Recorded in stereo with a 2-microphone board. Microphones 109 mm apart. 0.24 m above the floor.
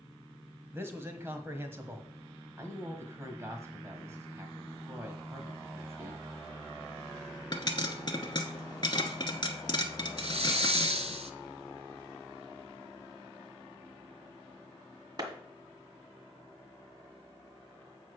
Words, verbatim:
This was incomprehensible. I knew all the current gossip about Missus Packard before I'd heard the complete story.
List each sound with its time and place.
0.7 s a man speaking: 20° right (ahead or behind), 1.2 m
2.6 s a man speaking: 25° right (ahead or behind), 1.5 m
7.5 s a pop: 40° left (ahead or behind), 1.0 m
10.2 s a hiss: 70° right (ahead or behind), 0.7 m
15.2 s a clap: 40° right (ahead or behind), 1.8 m